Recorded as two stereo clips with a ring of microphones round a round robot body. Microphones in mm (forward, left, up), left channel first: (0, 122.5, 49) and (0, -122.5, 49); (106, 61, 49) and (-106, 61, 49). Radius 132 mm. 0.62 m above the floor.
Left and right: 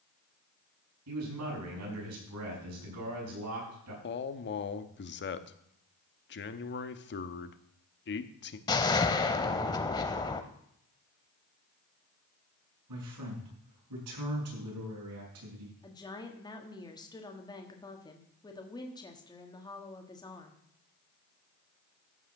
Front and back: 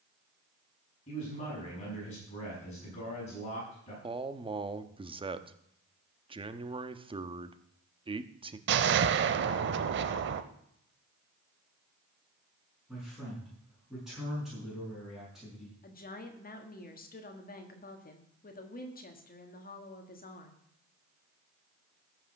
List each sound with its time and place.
1.1 s a man speaking: 65° right, 6.5 m
4.0 s a man speaking: 120° left, 0.9 m
8.7 s a whoosh: 160° left, 0.5 m
12.9 s a man speaking: 90° right, 6.5 m
15.8 s a woman speaking: 20° left, 1.5 m